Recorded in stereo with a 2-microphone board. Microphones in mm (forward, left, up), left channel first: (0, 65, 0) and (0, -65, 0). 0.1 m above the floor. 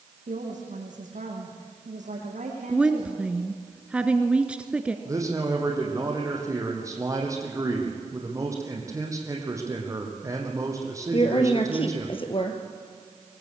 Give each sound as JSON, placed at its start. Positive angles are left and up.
{"t": 0.3, "sound": "a woman speaking", "side_deg": -75, "distance_m": 7.5}
{"t": 2.7, "sound": "a woman speaking", "side_deg": -10, "distance_m": 1.3}
{"t": 5.0, "sound": "a man speaking", "side_deg": -25, "distance_m": 4.5}
{"t": 11.1, "sound": "a woman speaking", "side_deg": 45, "distance_m": 2.5}